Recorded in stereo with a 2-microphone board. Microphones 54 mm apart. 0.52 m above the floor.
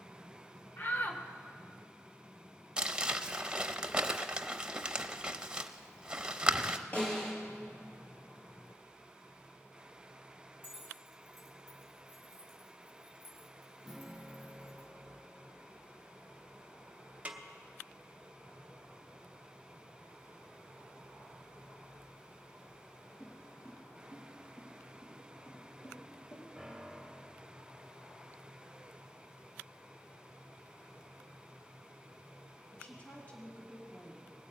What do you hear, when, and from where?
0.8 s a shout: 40° left (ahead or behind), 1.1 m
2.8 s crumpling: 15° right (ahead or behind), 0.5 m
6.9 s a snare drum: 25° left (ahead or behind), 4.5 m
10.6 s keys jangling: 5° left (ahead or behind), 5 m
13.8 s a guitar: centre (ahead or behind), 5 m
17.2 s a snare drum: 30° right (ahead or behind), 0.9 m
23.2 s footsteps: 40° left (ahead or behind), 3.5 m; by 26.4 s 50° left (ahead or behind), 6 m
26.6 s a piano: 5° right (ahead or behind), 2.5 m
32.7 s a woman speaking: 30° left (ahead or behind), 2.5 m